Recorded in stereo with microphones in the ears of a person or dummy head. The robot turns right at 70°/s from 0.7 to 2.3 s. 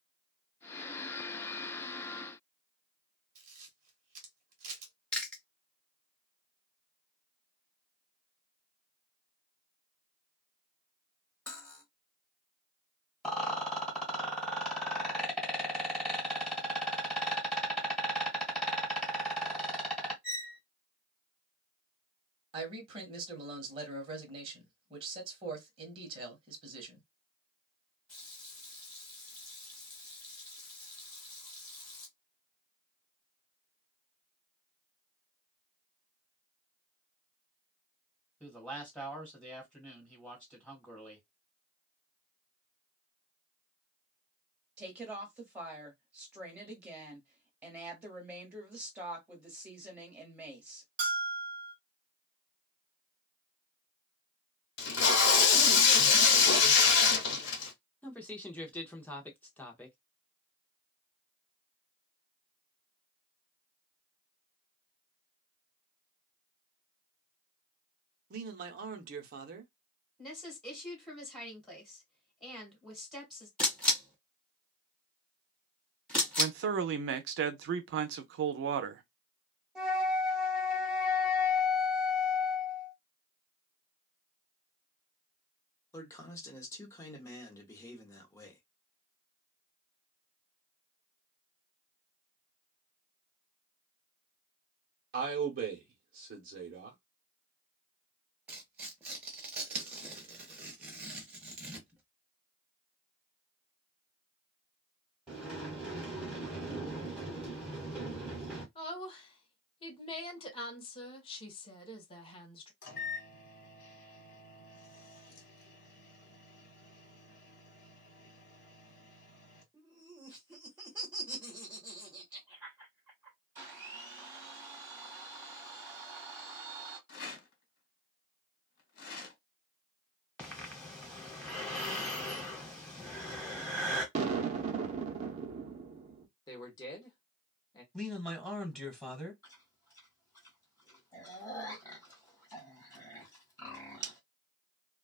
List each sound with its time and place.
3.4 s a camera shutter: 50° right (ahead or behind), 1.2 m
5.1 s chewing: 5° left (ahead or behind), 0.6 m
11.5 s cutlery clinking: 10° left (ahead or behind), 1.6 m
13.2 s a rattle: 5° left (ahead or behind), 1.5 m
20.2 s a squeak: centre (ahead or behind), 1.4 m
22.5 s a man speaking: 30° right (ahead or behind), 1.1 m
28.1 s a running tap: 10° left (ahead or behind), 1.8 m
38.4 s a man speaking: 5° left (ahead or behind), 1.6 m
44.8 s a woman speaking: 5° right (ahead or behind), 1.2 m
51.0 s a bell: 35° right (ahead or behind), 1.2 m
54.8 s tape being pulled: 75° left (ahead or behind), 1.0 m
58.0 s a man speaking: 10° left (ahead or behind), 0.7 m
68.3 s a man speaking: 55° right (ahead or behind), 0.8 m
70.2 s a woman speaking: 5° left (ahead or behind), 1.6 m
73.6 s a camera shutter: 10° left (ahead or behind), 1.7 m
76.4 s a man speaking: 70° right (ahead or behind), 0.5 m
79.8 s a flute: 5° right (ahead or behind), 1.3 m
85.9 s a man speaking: 20° left (ahead or behind), 1.1 m
95.1 s a man speaking: 50° right (ahead or behind), 0.9 m
98.5 s tearing paper: 5° right (ahead or behind), 0.8 m
105.3 s a sliding door: centre (ahead or behind), 1.5 m
108.8 s a woman speaking: 35° left (ahead or behind), 1.3 m
112.8 s a microwave: 60° left (ahead or behind), 1.3 m
119.7 s laughter: 5° right (ahead or behind), 1.2 m
123.5 s a blender: 10° right (ahead or behind), 1.3 m
127.1 s a rattle: 70° left (ahead or behind), 1.5 m
130.4 s breathing: 5° left (ahead or behind), 0.9 m
134.2 s an explosion: 40° right (ahead or behind), 0.9 m
136.5 s a man speaking: 25° left (ahead or behind), 1.2 m
137.9 s a man speaking: 5° left (ahead or behind), 1.5 m
139.4 s chewing: 20° left (ahead or behind), 1.5 m
144.0 s a snare drum: 60° right (ahead or behind), 0.5 m